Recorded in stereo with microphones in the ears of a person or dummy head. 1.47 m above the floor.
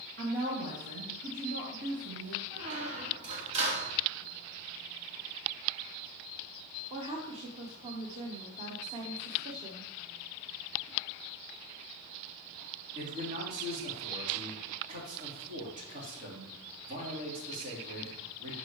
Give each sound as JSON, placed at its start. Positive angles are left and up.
{"t": 0.2, "sound": "a woman speaking", "side_deg": -80, "distance_m": 2.5}
{"t": 2.5, "sound": "a squeak", "side_deg": -40, "distance_m": 1.4}
{"t": 6.9, "sound": "a woman speaking", "side_deg": -40, "distance_m": 1.0}
{"t": 12.9, "sound": "a man speaking", "side_deg": -45, "distance_m": 3.5}